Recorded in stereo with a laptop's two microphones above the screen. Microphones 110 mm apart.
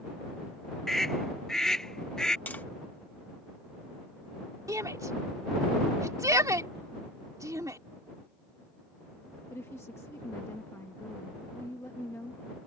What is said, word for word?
Damn it! Damn it! Damn it! But if you succeed in identifying Billy, will you let me know?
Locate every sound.
0.9 s a scream: 5° left (ahead or behind)
2.5 s tapping: 15° left (ahead or behind)
4.7 s a shout: 35° right (ahead or behind)
9.5 s a woman speaking: 25° left (ahead or behind)